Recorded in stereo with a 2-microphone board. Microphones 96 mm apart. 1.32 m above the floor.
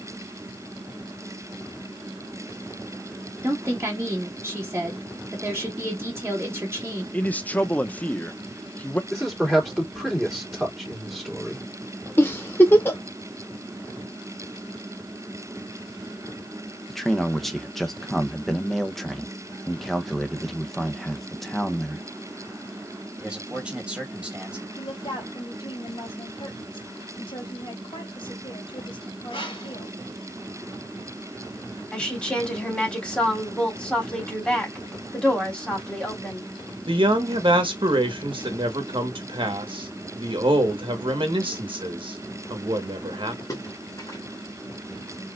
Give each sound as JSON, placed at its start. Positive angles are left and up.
{"t": 3.4, "sound": "a woman speaking", "side_deg": -25, "distance_m": 2.5}
{"t": 7.1, "sound": "a man speaking", "side_deg": 15, "distance_m": 0.7}
{"t": 9.1, "sound": "a man speaking", "side_deg": 5, "distance_m": 3.0}
{"t": 12.2, "sound": "a giggle", "side_deg": 25, "distance_m": 1.2}
{"t": 16.9, "sound": "a man speaking", "side_deg": 0, "distance_m": 0.9}
{"t": 23.2, "sound": "a man speaking", "side_deg": -10, "distance_m": 3.0}
{"t": 24.8, "sound": "a woman speaking", "side_deg": 65, "distance_m": 3.0}
{"t": 29.3, "sound": "breathing", "side_deg": 65, "distance_m": 3.0}
{"t": 31.9, "sound": "a woman speaking", "side_deg": 10, "distance_m": 3.0}
{"t": 36.9, "sound": "a man speaking", "side_deg": -60, "distance_m": 1.5}
{"t": 43.5, "sound": "a splash", "side_deg": 35, "distance_m": 2.5}